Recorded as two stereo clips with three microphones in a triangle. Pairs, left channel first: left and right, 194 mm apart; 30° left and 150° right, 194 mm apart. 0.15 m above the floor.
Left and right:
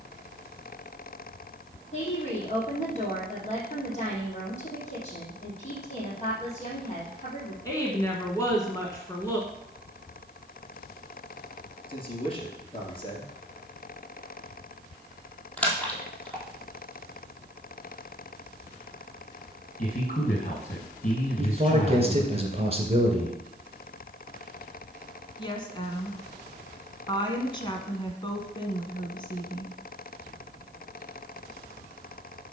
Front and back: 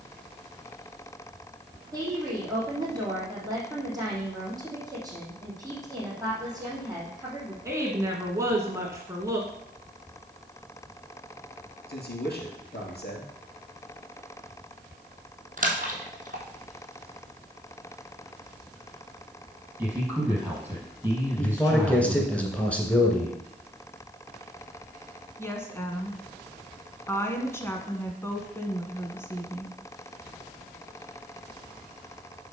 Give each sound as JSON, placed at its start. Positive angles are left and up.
{"t": 1.9, "sound": "a woman speaking", "azimuth_deg": 140, "distance_m": 5.0}
{"t": 7.6, "sound": "a woman speaking", "azimuth_deg": 150, "distance_m": 1.5}
{"t": 11.9, "sound": "a man speaking", "azimuth_deg": 35, "distance_m": 3.0}
{"t": 15.6, "sound": "a splash", "azimuth_deg": 170, "distance_m": 2.0}
{"t": 19.8, "sound": "a man speaking", "azimuth_deg": 135, "distance_m": 5.5}
{"t": 21.4, "sound": "a man speaking", "azimuth_deg": -50, "distance_m": 2.0}
{"t": 25.4, "sound": "a woman speaking", "azimuth_deg": 85, "distance_m": 1.4}